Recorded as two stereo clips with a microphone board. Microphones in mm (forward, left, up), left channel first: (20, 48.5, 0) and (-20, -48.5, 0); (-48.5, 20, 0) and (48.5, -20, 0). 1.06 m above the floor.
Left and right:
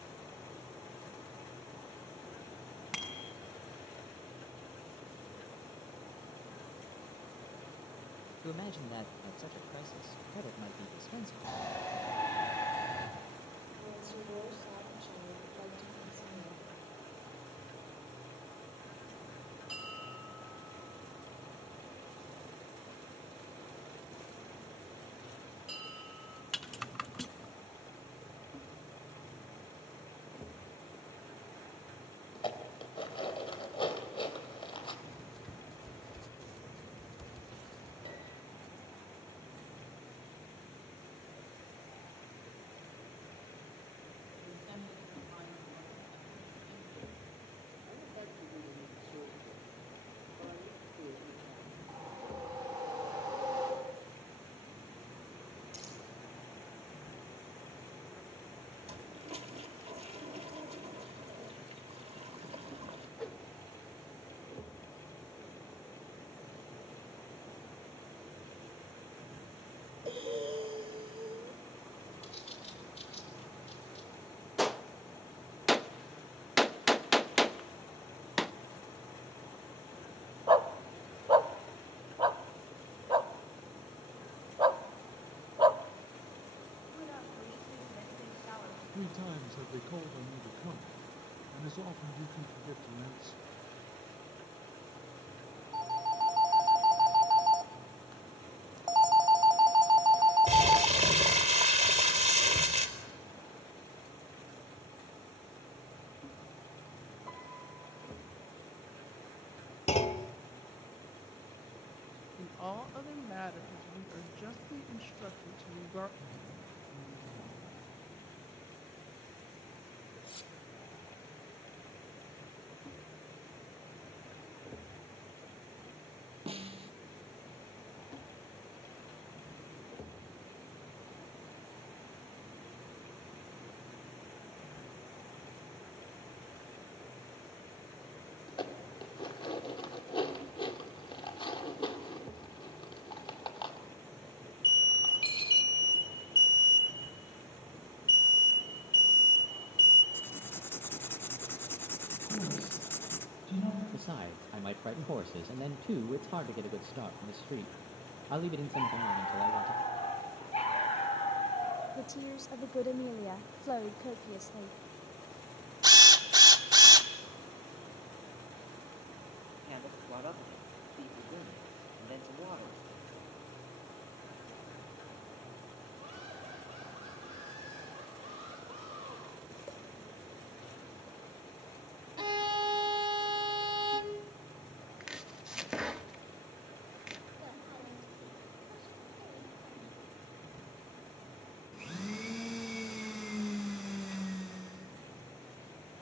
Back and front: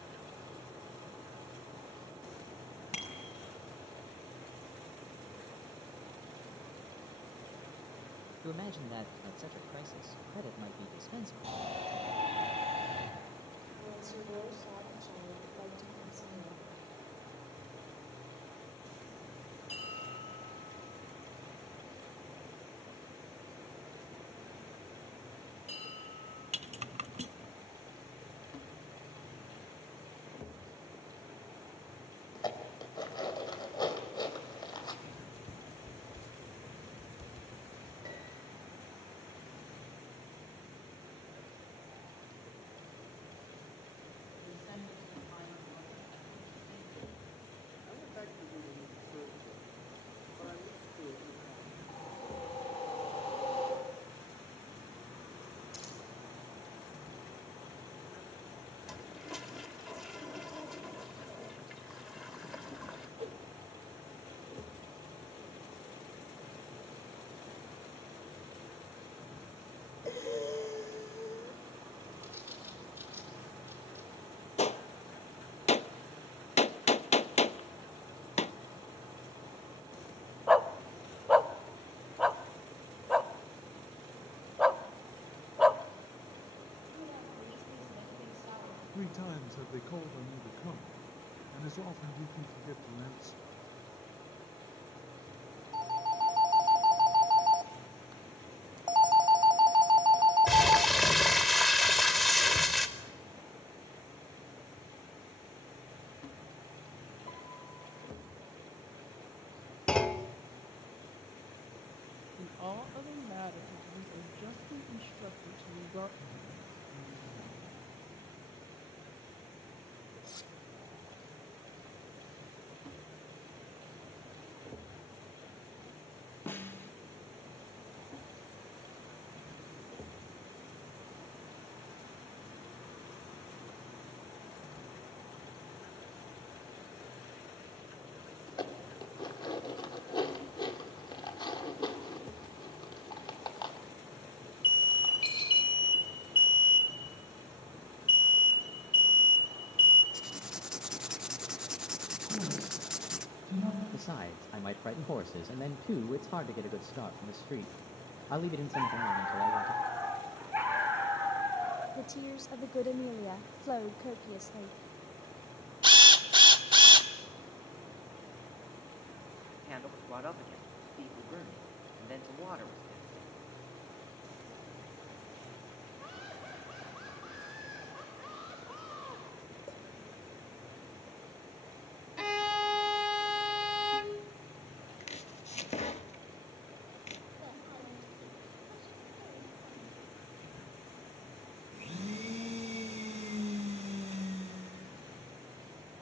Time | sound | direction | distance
2.9 | a bicycle bell | 160° left | 6 m
8.4 | a man speaking | 25° left | 0.8 m
11.4 | a shout | straight ahead | 8.5 m
13.8 | a woman speaking | 80° right | 3.5 m
19.7 | a bell | 165° left | 5.5 m
26.5 | a rattle | 20° right | 0.6 m
32.4 | dishes clattering | 105° left | 3 m
35.0 | writing | 155° left | 2.5 m
38.0 | a piano | 75° right | 6 m
44.4 | a woman speaking | 145° right | 9.5 m
47.9 | a man speaking | 135° right | 3 m
51.9 | a whoosh | 170° right | 8 m
55.7 | scissors | 110° right | 8 m
58.9 | a toilet flushing | 110° right | 1.4 m
63.2 | a whoosh | 15° right | 1.4 m
70.0 | breathing | 140° right | 1.3 m
72.2 | a bird | 45° left | 3.5 m
74.6 | a gunshot | 160° left | 0.6 m
80.5 | a dog barking | 105° right | 1.0 m
86.8 | a woman speaking | 10° right | 6.5 m
88.9 | a man speaking | 150° right | 1.3 m
95.7 | a phone ringing | 65° right | 0.7 m
100.5 | crumpling | 115° right | 2.5 m
107.3 | a piano | 170° left | 4.5 m
109.9 | a clunk | 75° left | 1.4 m
112.4 | a woman speaking | 25° right | 0.9 m
116.2 | a man speaking | 175° right | 7.5 m
120.2 | cutlery clinking | 105° left | 1.4 m
126.5 | a snare drum | 135° right | 0.8 m
138.5 | dishes clattering | 110° left | 2 m
144.6 | an alarm | 115° left | 2.5 m
150.1 | writing | 50° left | 0.6 m
152.3 | a woman speaking | 35° left | 7 m
153.9 | a man speaking | 145° right | 1.0 m
158.7 | a dog barking | 45° left | 4 m
162.0 | a woman speaking | 115° left | 0.7 m
165.8 | a drill | 60° right | 1.1 m
169.7 | a man speaking | 100° right | 2.5 m
176.0 | laughter | 105° right | 5 m
179.7 | a clink | 130° left | 2.5 m
182.2 | a violin | 100° right | 1.2 m
185.0 | chopping | 165° left | 1.1 m
187.4 | a woman speaking | 65° right | 5 m
191.7 | a blender | 25° right | 2.5 m